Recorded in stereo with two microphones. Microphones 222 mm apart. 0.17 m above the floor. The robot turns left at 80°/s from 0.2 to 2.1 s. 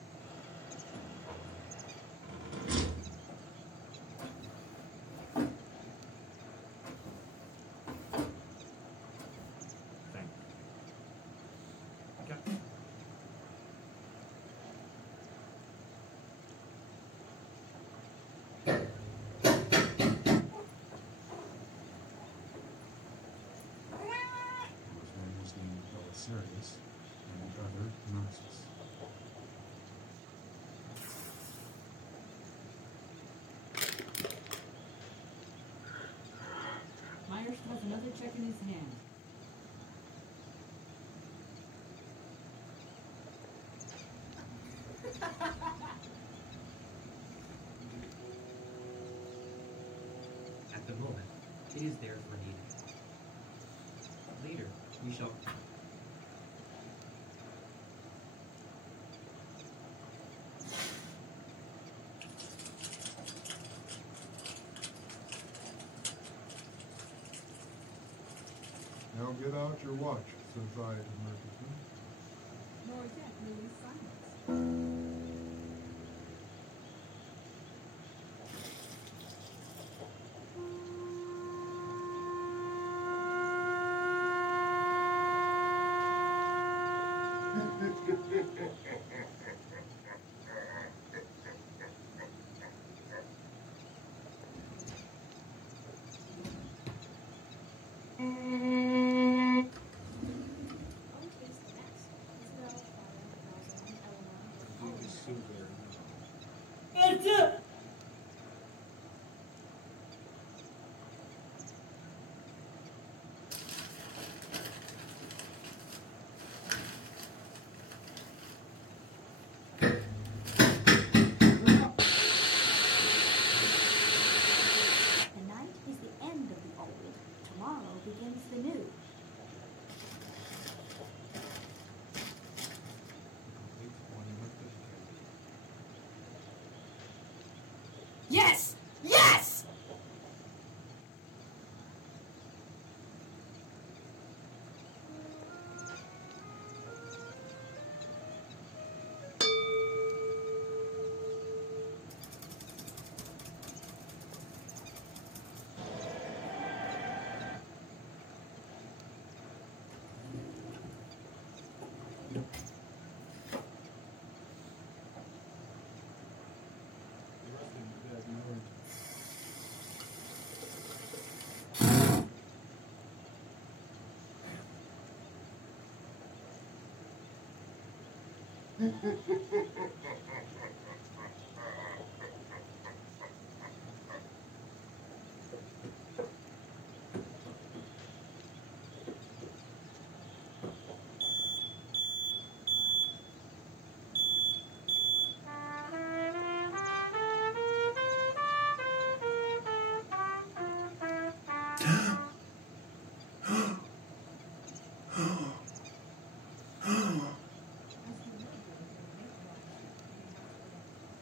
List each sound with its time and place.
0.9 s a rattle: 25° left (ahead or behind), 0.9 m; by 3.2 s 65° right (ahead or behind), 0.9 m
4.2 s a drawer: 10° left (ahead or behind), 2.5 m
9.9 s a man speaking: 5° left (ahead or behind), 1.5 m
12.5 s a snare drum: 15° right (ahead or behind), 3 m
18.7 s hammering: 25° right (ahead or behind), 2.5 m
20.5 s a cat meowing: centre (ahead or behind), 3.5 m
24.9 s a man speaking: 20° left (ahead or behind), 1.1 m
30.9 s tearing paper: 15° right (ahead or behind), 1.8 m
33.7 s crushing: 60° left (ahead or behind), 0.5 m
35.8 s breathing: 20° left (ahead or behind), 1.4 m
37.3 s a man speaking: 30° right (ahead or behind), 1.3 m
44.1 s laughter: 5° left (ahead or behind), 3.5 m
48.2 s singing: 5° left (ahead or behind), 1.6 m
50.7 s a man speaking: 40° right (ahead or behind), 1.8 m
55.5 s a thud: 10° left (ahead or behind), 3.5 m
60.6 s a whoosh: 20° right (ahead or behind), 1.7 m
62.2 s keys jangling: 10° left (ahead or behind), 2.5 m
69.1 s a man speaking: 15° right (ahead or behind), 1.3 m
72.8 s a woman speaking: 5° left (ahead or behind), 3 m
74.5 s a guitar: 15° right (ahead or behind), 2.5 m
78.5 s a crack: 35° left (ahead or behind), 1.5 m
80.5 s a flute: 5° right (ahead or behind), 0.7 m
87.5 s laughter: 45° right (ahead or behind), 2 m
94.5 s a drawer: 30° left (ahead or behind), 1.1 m
98.2 s a violin: 10° left (ahead or behind), 0.6 m
99.7 s a drawer: 70° right (ahead or behind), 1.2 m
101.1 s a woman speaking: 35° right (ahead or behind), 2 m
104.6 s a man speaking: 35° left (ahead or behind), 2 m
107.0 s a scream: 30° left (ahead or behind), 2.5 m
113.5 s crumpling: 45° right (ahead or behind), 1.3 m
119.8 s hammering: 60° left (ahead or behind), 0.5 m
122.0 s a hiss: 25° left (ahead or behind), 0.6 m
125.3 s a woman speaking: 15° right (ahead or behind), 1.1 m
129.9 s crumpling: 65° left (ahead or behind), 1.1 m
133.5 s a man speaking: centre (ahead or behind), 1.1 m
138.3 s a shout: 15° left (ahead or behind), 1.1 m
145.0 s a flute: 75° left (ahead or behind), 1.6 m
149.4 s a bell: 70° right (ahead or behind), 1.2 m
152.1 s typing on a keyboard: 30° right (ahead or behind), 1.2 m
155.8 s a shout: 25° right (ahead or behind), 1.6 m
159.9 s a drawer: 40° right (ahead or behind), 1.2 m
162.5 s chopping: 65° left (ahead or behind), 1.8 m
167.4 s a man speaking: 40° left (ahead or behind), 1.7 m
168.8 s a running tap: 20° right (ahead or behind), 0.9 m
171.7 s a drill: 25° right (ahead or behind), 1.7 m
174.4 s whispering: 20° left (ahead or behind), 1.0 m
178.8 s laughter: 20° right (ahead or behind), 1.3 m
185.5 s knocking: 5° left (ahead or behind), 2.5 m
191.2 s an alarm: 40° right (ahead or behind), 0.9 m
195.4 s a trumpet: 35° right (ahead or behind), 3 m
201.8 s a gasp: 45° right (ahead or behind), 1.4 m
208.0 s a woman speaking: 5° right (ahead or behind), 4 m